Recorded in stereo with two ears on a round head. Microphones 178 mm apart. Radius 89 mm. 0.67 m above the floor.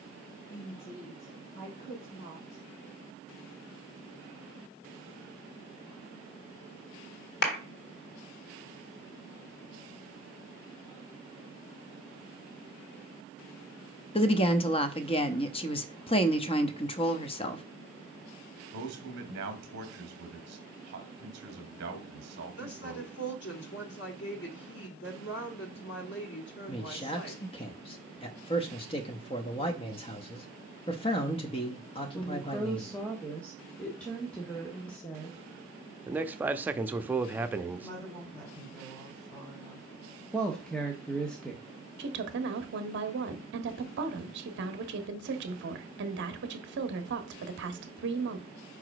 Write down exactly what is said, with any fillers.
Indeed, I could not. Billy began to laugh again, yet she was plainly trying to control herself. Those whom it now tortures with its hot pincers of doubt and self Thus that effulgence whence I gave it heed, that round unto my lady turned my sight. Mid shacks and camps, at first mistaken for the white man's houses, were found to be occupied by natives. When the crow saw this, it turned to her and said... The next five seconds were full of happenings. Mother won't let me go off far enough. Twelve characteristic. She took them out one by one, and at the bottom she found what she had been searching for, and that which had filled her thoughts for the past three months.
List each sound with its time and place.
0.5 s a woman speaking: 45° left (ahead or behind), 3.5 m
7.4 s a clap: 55° left (ahead or behind), 1.8 m
14.2 s a woman speaking: 25° left (ahead or behind), 0.7 m
18.7 s a man speaking: 55° right (ahead or behind), 2 m
22.6 s a woman speaking: 55° left (ahead or behind), 1.6 m
26.7 s a man speaking: 25° left (ahead or behind), 0.7 m
32.1 s a woman speaking: 5° left (ahead or behind), 1.1 m
36.1 s a man speaking: 10° right (ahead or behind), 0.6 m
37.8 s a woman speaking: 10° left (ahead or behind), 4.5 m
40.3 s a man speaking: 5° left (ahead or behind), 0.9 m
42.0 s a woman speaking: 55° right (ahead or behind), 1.2 m